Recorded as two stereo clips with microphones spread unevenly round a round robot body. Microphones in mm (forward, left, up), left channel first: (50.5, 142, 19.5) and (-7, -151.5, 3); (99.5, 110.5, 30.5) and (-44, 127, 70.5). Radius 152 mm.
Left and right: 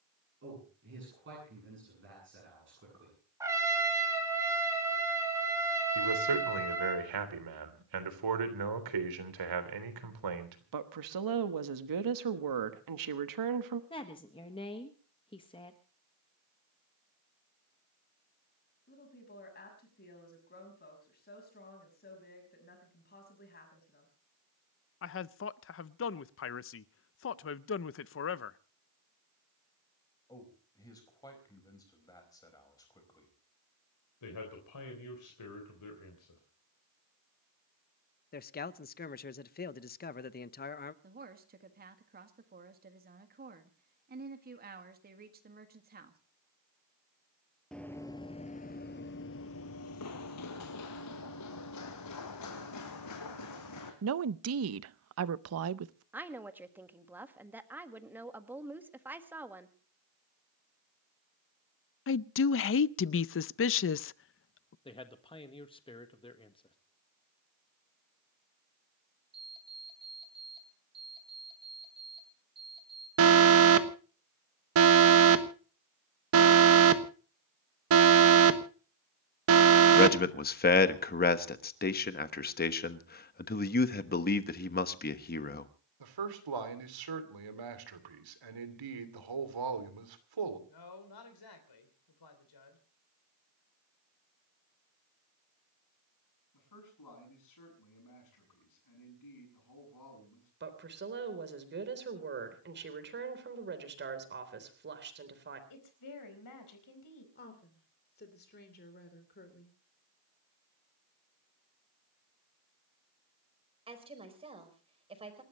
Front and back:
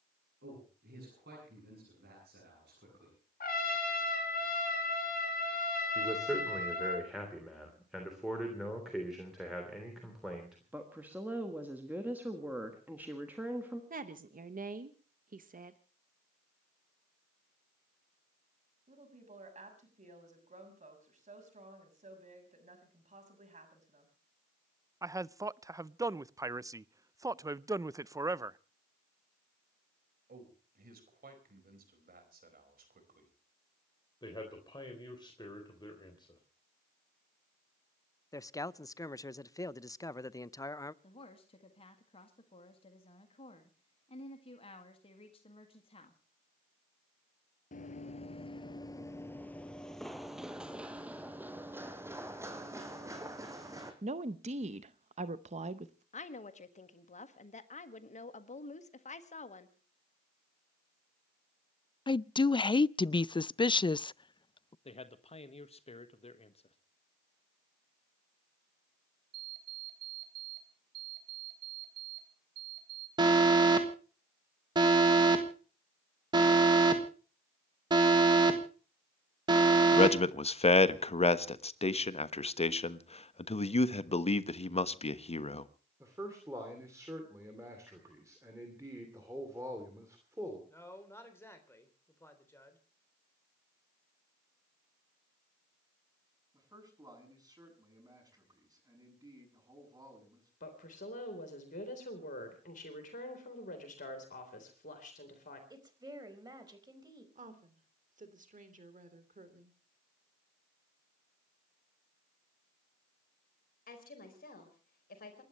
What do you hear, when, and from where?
0.4 s a man speaking: 155° right, 8.5 m
3.4 s a trumpet: 20° right, 3.5 m
6.0 s a man speaking: 95° right, 3.5 m
10.7 s a woman speaking: 100° right, 1.2 m
13.9 s a woman speaking: 150° left, 1.3 m
18.9 s a woman speaking: 140° left, 6.5 m
25.0 s a man speaking: 95° left, 0.6 m
30.3 s a man speaking: 160° left, 5 m
34.2 s a man speaking: 55° left, 3.5 m
38.3 s a man speaking: 30° left, 0.8 m
41.0 s a woman speaking: 45° right, 1.8 m
47.7 s running footsteps: straight ahead, 1.0 m; by 53.9 s 110° left, 3 m
54.0 s a woman speaking: 130° right, 0.6 m
56.1 s a woman speaking: 20° right, 1.5 m
62.1 s a woman speaking: 35° left, 0.5 m
64.8 s a man speaking: 5° left, 1.4 m
69.3 s an alarm clock: 175° right, 3 m
73.2 s an alarm: 115° right, 1.4 m
79.9 s a man speaking: 20° left, 1.2 m
86.0 s a man speaking: 105° right, 2.5 m
90.7 s a man speaking: 65° left, 3.5 m
96.5 s a man speaking: 105° left, 7.5 m
100.6 s a woman speaking: 45° right, 3.5 m
105.7 s a woman speaking: 110° left, 4.5 m
107.3 s a woman speaking: 140° left, 3.5 m
113.9 s a woman speaking: 30° right, 4.5 m